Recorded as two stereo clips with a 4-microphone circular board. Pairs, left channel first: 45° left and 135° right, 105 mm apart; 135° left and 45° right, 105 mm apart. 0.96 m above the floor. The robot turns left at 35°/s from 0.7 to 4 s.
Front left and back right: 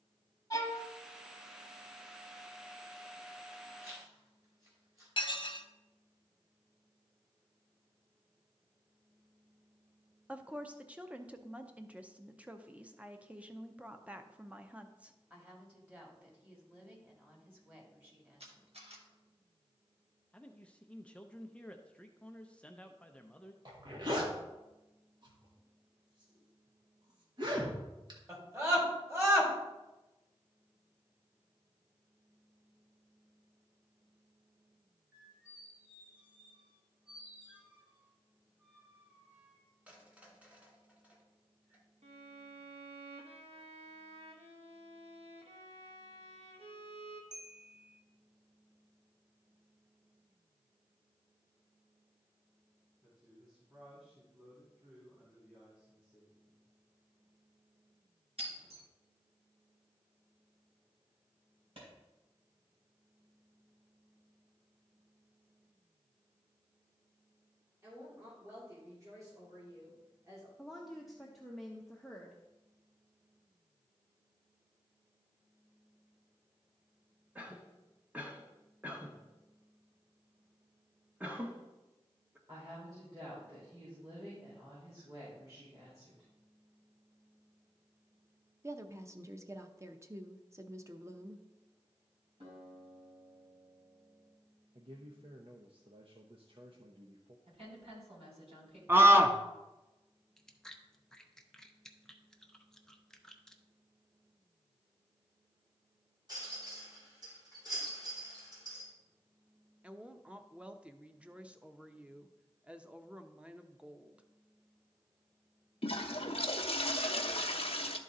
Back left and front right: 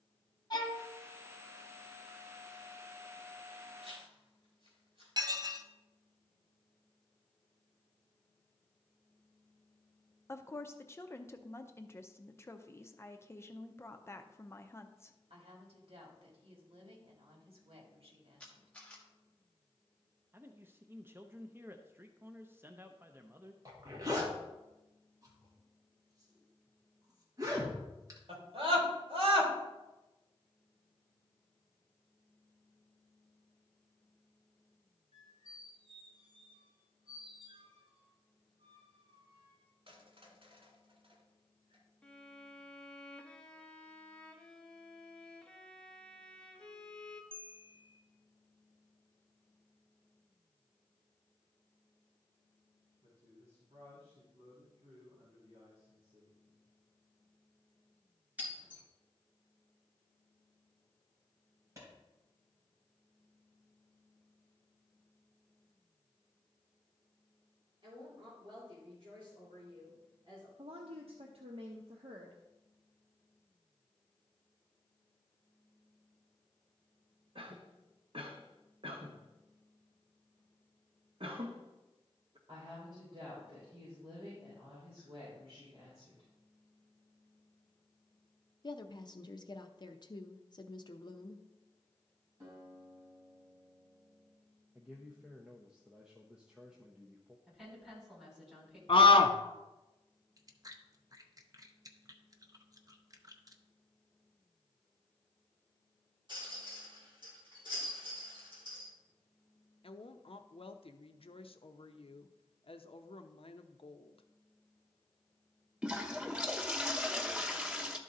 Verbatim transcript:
Of course, the children took much interest in the trophies I occasionally brought back from my hunts. I haven't a doubt that he is living and on his way, Rashid answered. Haven't you seen children here at street corners sent out by their mothers? To his surprise, she floated through under the ice and safely. And won't Aunt Wealthy rejoice over you as How long do you expect to remain with the herd? I haven't a doubt that he is living and on his way, Rashid answered. The other passengers get off there too, said Mister Bloom. I give you fair notice that I shall discharge my duty full. A pen and pencil message on paper. Ah! And won't Aunt Wealthy rejoice over you as over a mine of gold?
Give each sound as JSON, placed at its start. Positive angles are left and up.
{"t": 0.5, "sound": "a violin", "azimuth_deg": 95, "distance_m": 1.2}
{"t": 3.8, "sound": "a zipper", "azimuth_deg": -70, "distance_m": 4.0}
{"t": 5.2, "sound": "dishes clattering", "azimuth_deg": 5, "distance_m": 0.6}
{"t": 10.3, "sound": "a woman speaking", "azimuth_deg": 160, "distance_m": 0.6}
{"t": 15.3, "sound": "a woman speaking", "azimuth_deg": -65, "distance_m": 2.5}
{"t": 18.4, "sound": "a camera shutter", "azimuth_deg": -145, "distance_m": 1.4}
{"t": 20.3, "sound": "a man speaking", "azimuth_deg": -20, "distance_m": 0.5}
{"t": 23.6, "sound": "a zipper", "azimuth_deg": -100, "distance_m": 1.5}
{"t": 28.3, "sound": "a scream", "azimuth_deg": -75, "distance_m": 3.5}
{"t": 35.1, "sound": "a squeak", "azimuth_deg": -60, "distance_m": 1.6}
{"t": 42.0, "sound": "a violin", "azimuth_deg": -145, "distance_m": 0.8}
{"t": 47.3, "sound": "a bell", "azimuth_deg": -20, "distance_m": 1.1}
{"t": 53.0, "sound": "a man speaking", "azimuth_deg": -65, "distance_m": 2.5}
{"t": 58.4, "sound": "breaking glass", "azimuth_deg": -120, "distance_m": 3.0}
{"t": 61.8, "sound": "a clap", "azimuth_deg": -105, "distance_m": 3.5}
{"t": 67.8, "sound": "a woman speaking", "azimuth_deg": -80, "distance_m": 3.5}
{"t": 70.6, "sound": "a woman speaking", "azimuth_deg": -45, "distance_m": 0.8}
{"t": 77.3, "sound": "a cough", "azimuth_deg": -65, "distance_m": 1.2}
{"t": 82.5, "sound": "a woman speaking", "azimuth_deg": -85, "distance_m": 4.0}
{"t": 88.6, "sound": "a woman speaking", "azimuth_deg": 170, "distance_m": 0.7}
{"t": 92.4, "sound": "a guitar", "azimuth_deg": -105, "distance_m": 4.0}
{"t": 94.8, "sound": "a man speaking", "azimuth_deg": -125, "distance_m": 0.8}
{"t": 97.5, "sound": "a woman speaking", "azimuth_deg": -130, "distance_m": 3.5}
{"t": 98.9, "sound": "a scream", "azimuth_deg": 160, "distance_m": 0.5}
{"t": 100.4, "sound": "chewing", "azimuth_deg": -35, "distance_m": 0.7}
{"t": 106.3, "sound": "a rattle", "azimuth_deg": -85, "distance_m": 3.5}
{"t": 109.8, "sound": "a woman speaking", "azimuth_deg": 145, "distance_m": 0.6}
{"t": 115.8, "sound": "a toilet flushing", "azimuth_deg": 30, "distance_m": 0.7}